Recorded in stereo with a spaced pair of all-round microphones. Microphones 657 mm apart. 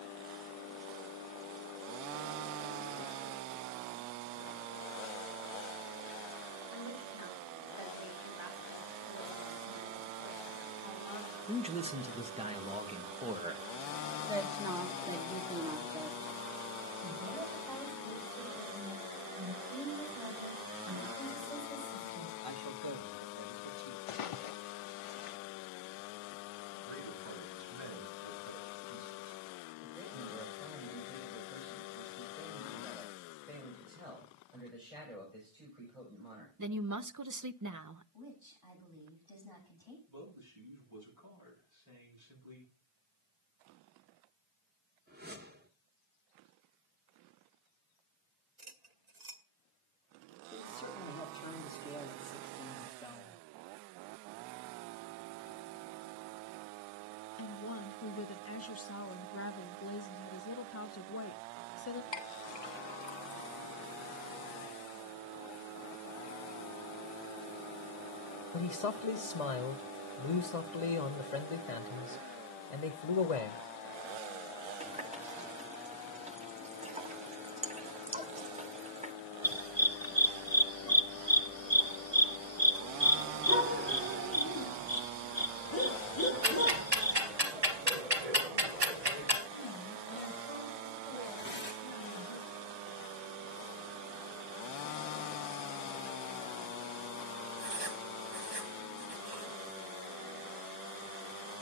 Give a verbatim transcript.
Who'd you listen to this dialogue in horror? That's not that you do not that. I shall go. Failing to tell, under the shadow of this too prepotent monarch. Then you must go to sleep now. Which, I believe, does not contain. Well, the sheet was a card saying simply. Certainly have turned the scale at sixteen dollars. And one who, with an azure sour and gravel blazing at his little pouch of white, said it. When he softly smiled, blew softly on the friendly phantoms, and they flew away.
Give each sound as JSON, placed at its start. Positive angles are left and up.
{"t": 6.7, "sound": "a woman speaking", "side_deg": -40, "distance_m": 5.0}
{"t": 11.5, "sound": "a man speaking", "side_deg": -10, "distance_m": 1.1}
{"t": 14.3, "sound": "a woman speaking", "side_deg": -5, "distance_m": 1.5}
{"t": 17.0, "sound": "a woman speaking", "side_deg": -50, "distance_m": 7.5}
{"t": 22.4, "sound": "a man speaking", "side_deg": 35, "distance_m": 1.0}
{"t": 24.1, "sound": "a splash", "side_deg": 55, "distance_m": 0.5}
{"t": 26.7, "sound": "a man speaking", "side_deg": -45, "distance_m": 5.5}
{"t": 29.8, "sound": "a man speaking", "side_deg": -60, "distance_m": 4.5}
{"t": 36.6, "sound": "a woman speaking", "side_deg": -30, "distance_m": 0.6}
{"t": 38.1, "sound": "a woman speaking", "side_deg": 35, "distance_m": 7.5}
{"t": 40.1, "sound": "a man speaking", "side_deg": -25, "distance_m": 8.0}
{"t": 45.1, "sound": "a whoosh", "side_deg": -15, "distance_m": 1.2}
{"t": 48.6, "sound": "cutlery clinking", "side_deg": -75, "distance_m": 1.4}
{"t": 50.5, "sound": "a man speaking", "side_deg": 10, "distance_m": 3.0}
{"t": 57.4, "sound": "a woman speaking", "side_deg": 25, "distance_m": 0.6}
{"t": 62.1, "sound": "a clink", "side_deg": 40, "distance_m": 1.1}
{"t": 68.5, "sound": "a man speaking", "side_deg": 60, "distance_m": 0.8}
{"t": 74.8, "sound": "a running tap", "side_deg": -10, "distance_m": 1.0}
{"t": 79.4, "sound": "a dog barking", "side_deg": 20, "distance_m": 1.5}
{"t": 86.4, "sound": "ticking", "side_deg": -65, "distance_m": 3.0}
{"t": 89.5, "sound": "a woman speaking", "side_deg": -60, "distance_m": 5.5}
{"t": 91.4, "sound": "tearing paper", "side_deg": 15, "distance_m": 2.5}
{"t": 97.6, "sound": "writing", "side_deg": -40, "distance_m": 2.5}